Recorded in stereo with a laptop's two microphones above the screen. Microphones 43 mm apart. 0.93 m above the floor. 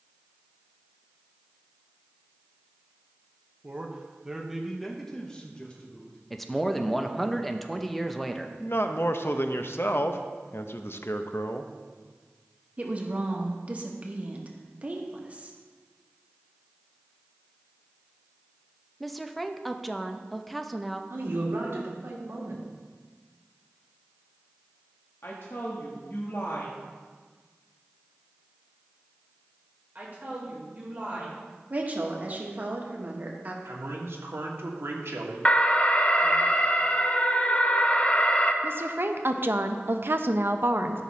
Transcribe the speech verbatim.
It's more than one hundred twenty years later. Not more so than yourself, answered the Scarecrow. Mister Frank Upjohn of Castleknock. Oh, you arrived at the right moment. I tell you, you lied. I tell you, you lied. Rachel, as she followed her mother after Cameron's currant or grape jelly. Mister Frank Upjohn of Castleknock Barnes.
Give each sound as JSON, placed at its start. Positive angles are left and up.
{"t": 3.6, "sound": "a man speaking", "side_deg": -30, "distance_m": 1.0}
{"t": 6.3, "sound": "a man speaking", "side_deg": 5, "distance_m": 0.7}
{"t": 8.6, "sound": "a man speaking", "side_deg": 60, "distance_m": 0.6}
{"t": 12.8, "sound": "a woman speaking", "side_deg": -35, "distance_m": 1.0}
{"t": 19.0, "sound": "a woman speaking", "side_deg": 5, "distance_m": 0.7}
{"t": 21.1, "sound": "a man speaking", "side_deg": -60, "distance_m": 2.0}
{"t": 25.2, "sound": "a woman speaking", "side_deg": 65, "distance_m": 1.3}
{"t": 29.9, "sound": "a woman speaking", "side_deg": -30, "distance_m": 4.0}
{"t": 31.7, "sound": "a woman speaking", "side_deg": -40, "distance_m": 1.1}
{"t": 33.6, "sound": "a man speaking", "side_deg": -60, "distance_m": 1.7}
{"t": 35.5, "sound": "an alarm", "side_deg": 25, "distance_m": 0.6}
{"t": 38.6, "sound": "a woman speaking", "side_deg": -55, "distance_m": 0.5}